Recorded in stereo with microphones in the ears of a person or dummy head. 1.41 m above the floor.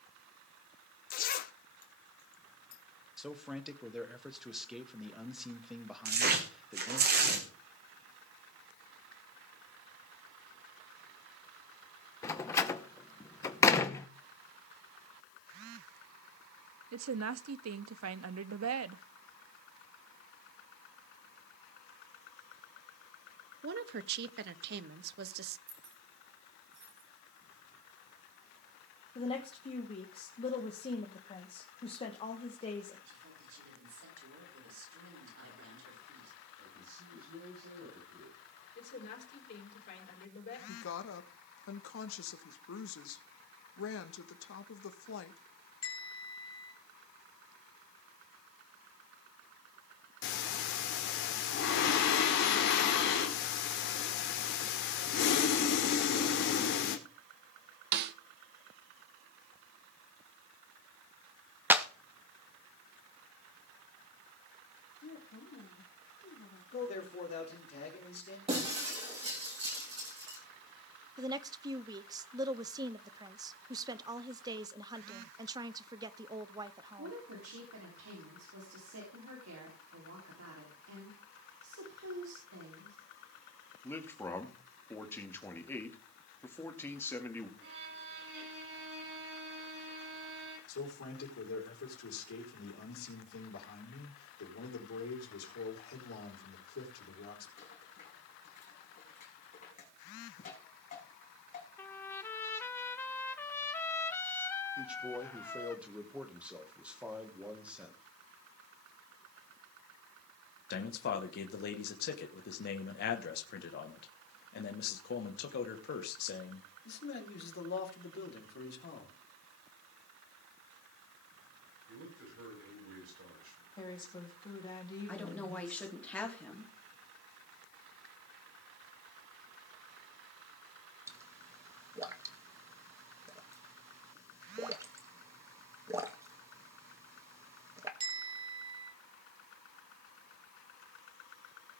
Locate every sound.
1.1 s a zipper: 40° left (ahead or behind), 0.5 m
3.2 s a man speaking: centre (ahead or behind), 1.3 m
6.0 s tearing paper: 50° right (ahead or behind), 1.5 m
12.2 s a door slam: 15° left (ahead or behind), 0.8 m
16.9 s a woman speaking: 75° right (ahead or behind), 0.5 m
23.6 s a woman speaking: 55° right (ahead or behind), 0.7 m
25.7 s keys jangling: 65° right (ahead or behind), 4 m
29.1 s a woman speaking: 30° left (ahead or behind), 1.2 m
33.1 s a woman speaking: 80° right, 9 m
36.6 s a man speaking: 80° right, 7 m
38.8 s a woman speaking: 55° left (ahead or behind), 5 m
40.7 s a woman speaking: 70° left (ahead or behind), 1.2 m
45.8 s a bell: 25° left (ahead or behind), 3 m
50.2 s breathing: 60° left (ahead or behind), 2.0 m
57.9 s a snare drum: 60° right (ahead or behind), 0.8 m
61.7 s a clap: 10° right (ahead or behind), 0.8 m
65.0 s a woman speaking: 65° left (ahead or behind), 3 m
66.7 s a man speaking: 45° left (ahead or behind), 4 m
68.5 s breaking glass: 30° right (ahead or behind), 4 m
71.2 s a woman speaking: 20° right (ahead or behind), 0.7 m
77.0 s a woman speaking: 85° right, 3.5 m
83.8 s a man speaking: 15° left (ahead or behind), 2 m
87.6 s a violin: 60° right (ahead or behind), 4.5 m
90.7 s a man speaking: 80° left, 4 m
97.6 s a rattle: 45° left (ahead or behind), 4.5 m
101.8 s a trumpet: 15° left (ahead or behind), 1.0 m
104.8 s a man speaking: 10° right (ahead or behind), 1.7 m
110.7 s a man speaking: 55° left (ahead or behind), 1.4 m
116.8 s a man speaking: 55° left (ahead or behind), 3.5 m
121.9 s a man speaking: 85° right, 9.5 m
123.8 s a woman speaking: 25° left (ahead or behind), 3 m
125.1 s a woman speaking: 10° left (ahead or behind), 3 m
131.1 s a pop: 15° right (ahead or behind), 1.0 m
138.0 s a bell: 30° right (ahead or behind), 2.5 m